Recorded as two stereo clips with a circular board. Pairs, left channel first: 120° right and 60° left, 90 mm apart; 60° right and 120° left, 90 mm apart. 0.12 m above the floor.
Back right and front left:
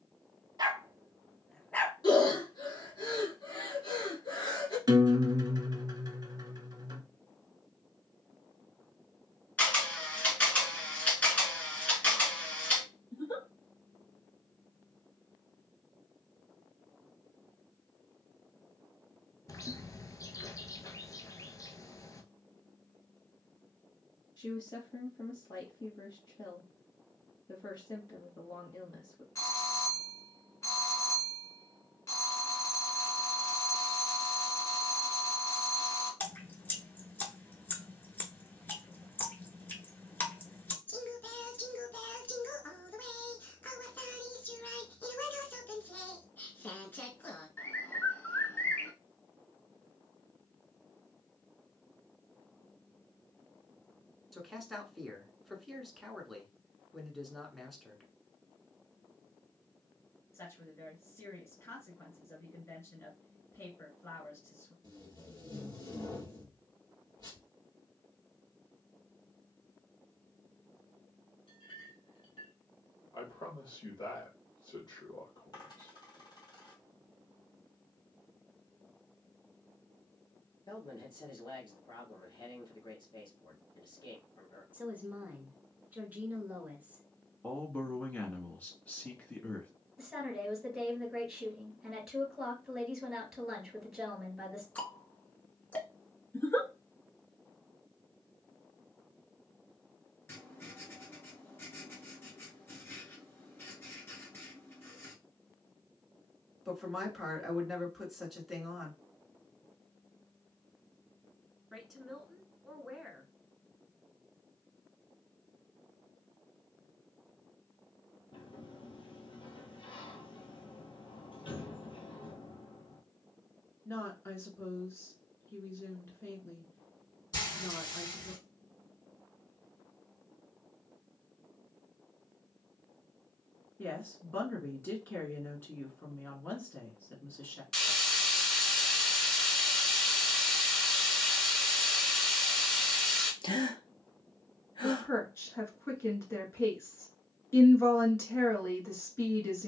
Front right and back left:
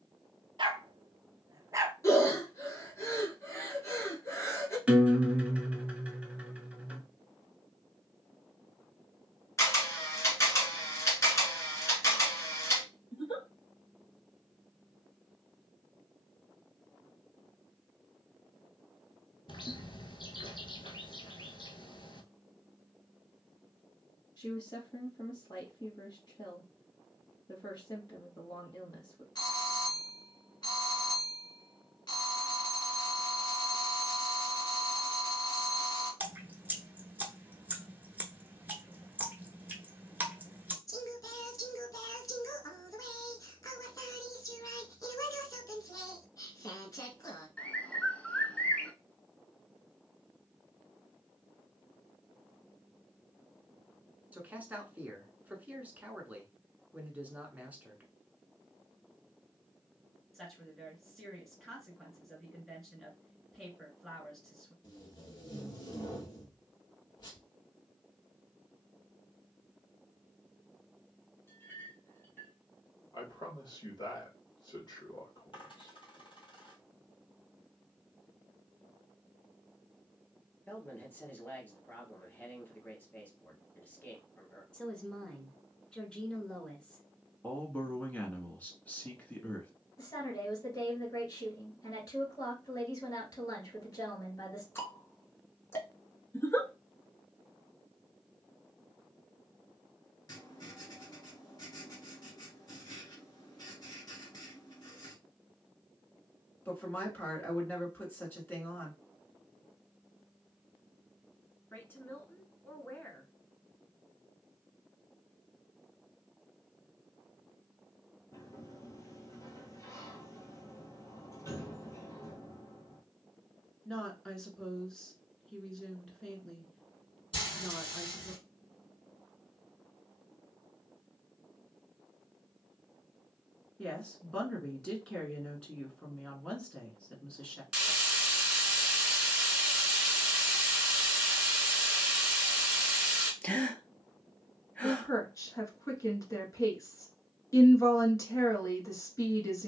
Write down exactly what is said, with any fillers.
She was suffering from a slight feverish chill, the first symptom of a long illness. Jingle bells, jingle bells, jingle all the way. Oh, what fun it is to ride in a one-horse open sleigh. Santa Claus. So cast out fear, for fear is cowardly when it is not mastered. Such were the very serious consequences of the invention of paper flowers to swing. I promise you that, said Sherlock Holmes. Feldman had set his legs the problem of heading for the Great Spaceport and escape from Earth. So is mine, Georgina Lois. All burrowing animals seek the Earth. Saturday was the day of the great shooting, and at two o'clock the ladies went out to lunch with the gentlemen by the... But for my part, I would never put such a thing on. Right to Milton, or where? Not, I suppose, he resumed faintly. Not, I suppose. Yes, Bunderby did carry a note to you from me on Wednesday, said Missus Shepherd. The perch have quickened their pace. Involuntarily, the speed is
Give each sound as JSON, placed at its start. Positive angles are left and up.
{"t": 0.6, "sound": "a dog barking", "azimuth_deg": 100, "distance_m": 0.6}
{"t": 2.0, "sound": "breathing", "azimuth_deg": -110, "distance_m": 1.6}
{"t": 4.9, "sound": "a guitar", "azimuth_deg": 50, "distance_m": 0.9}
{"t": 9.6, "sound": "a camera shutter", "azimuth_deg": -65, "distance_m": 1.5}
{"t": 13.1, "sound": "a giggle", "azimuth_deg": -80, "distance_m": 1.1}
{"t": 19.5, "sound": "a bird", "azimuth_deg": -75, "distance_m": 0.5}
{"t": 24.4, "sound": "a woman speaking", "azimuth_deg": -90, "distance_m": 2.5}
{"t": 29.4, "sound": "a doorbell", "azimuth_deg": -75, "distance_m": 3.0}
{"t": 36.2, "sound": "dripping", "azimuth_deg": 180, "distance_m": 0.7}
{"t": 40.9, "sound": "singing", "azimuth_deg": -65, "distance_m": 1.0}
{"t": 47.6, "sound": "a bird", "azimuth_deg": -120, "distance_m": 0.8}
{"t": 54.3, "sound": "a man speaking", "azimuth_deg": 150, "distance_m": 1.0}
{"t": 60.3, "sound": "a woman speaking", "azimuth_deg": -145, "distance_m": 1.9}
{"t": 64.8, "sound": "tape being pulled", "azimuth_deg": -85, "distance_m": 3.0}
{"t": 71.5, "sound": "a clink", "azimuth_deg": -125, "distance_m": 1.8}
{"t": 73.1, "sound": "a man speaking", "azimuth_deg": -90, "distance_m": 2.5}
{"t": 75.5, "sound": "a dropped coin", "azimuth_deg": -85, "distance_m": 1.7}
{"t": 80.7, "sound": "a man speaking", "azimuth_deg": -130, "distance_m": 1.9}
{"t": 84.7, "sound": "a woman speaking", "azimuth_deg": 10, "distance_m": 1.1}
{"t": 87.4, "sound": "a man speaking", "azimuth_deg": -95, "distance_m": 1.1}
{"t": 90.0, "sound": "a woman speaking", "azimuth_deg": -25, "distance_m": 2.5}
{"t": 94.8, "sound": "ticking", "azimuth_deg": -75, "distance_m": 1.1}
{"t": 96.3, "sound": "a giggle", "azimuth_deg": -95, "distance_m": 0.8}
{"t": 100.3, "sound": "writing", "azimuth_deg": -70, "distance_m": 1.7}
{"t": 106.7, "sound": "a woman speaking", "azimuth_deg": -30, "distance_m": 1.7}
{"t": 111.7, "sound": "a woman speaking", "azimuth_deg": -30, "distance_m": 1.2}
{"t": 118.3, "sound": "a sliding door", "azimuth_deg": -115, "distance_m": 1.0}
{"t": 123.8, "sound": "a woman speaking", "azimuth_deg": -140, "distance_m": 1.4}
{"t": 127.3, "sound": "frying", "azimuth_deg": -75, "distance_m": 3.0}
{"t": 133.8, "sound": "a woman speaking", "azimuth_deg": -125, "distance_m": 1.5}
{"t": 137.7, "sound": "frying", "azimuth_deg": 175, "distance_m": 1.5}
{"t": 143.4, "sound": "a gasp", "azimuth_deg": -135, "distance_m": 0.7}
{"t": 144.8, "sound": "a woman speaking", "azimuth_deg": -85, "distance_m": 1.3}